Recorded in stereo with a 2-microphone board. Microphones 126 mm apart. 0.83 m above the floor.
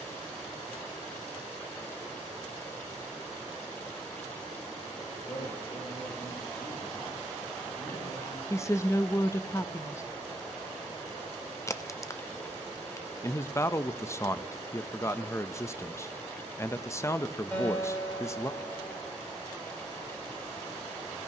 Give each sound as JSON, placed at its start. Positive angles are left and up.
{"t": 5.2, "sound": "a man speaking", "side_deg": 40, "distance_m": 9.5}
{"t": 8.5, "sound": "a woman speaking", "side_deg": 25, "distance_m": 0.6}
{"t": 11.7, "sound": "a crack", "side_deg": 25, "distance_m": 0.5}
{"t": 13.2, "sound": "a man speaking", "side_deg": 20, "distance_m": 0.6}
{"t": 17.5, "sound": "a guitar", "side_deg": 15, "distance_m": 4.5}